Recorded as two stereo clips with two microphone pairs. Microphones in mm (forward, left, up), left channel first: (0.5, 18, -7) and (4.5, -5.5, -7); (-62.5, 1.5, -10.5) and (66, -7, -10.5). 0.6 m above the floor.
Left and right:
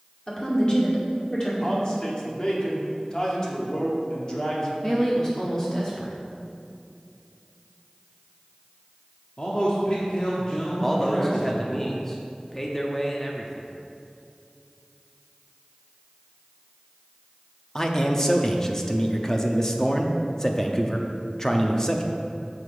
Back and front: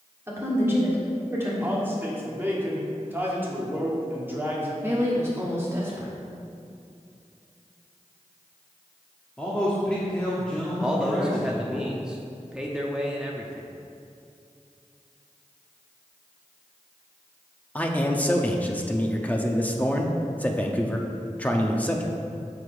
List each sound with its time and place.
0.3 s a woman speaking: 60° left, 1.8 m
1.6 s a man speaking: 65° left, 1.4 m
4.8 s a woman speaking: 55° left, 1.0 m
9.4 s a man speaking: 100° left, 0.9 m
10.8 s a man speaking: 65° left, 0.6 m
17.8 s a man speaking: 115° left, 0.6 m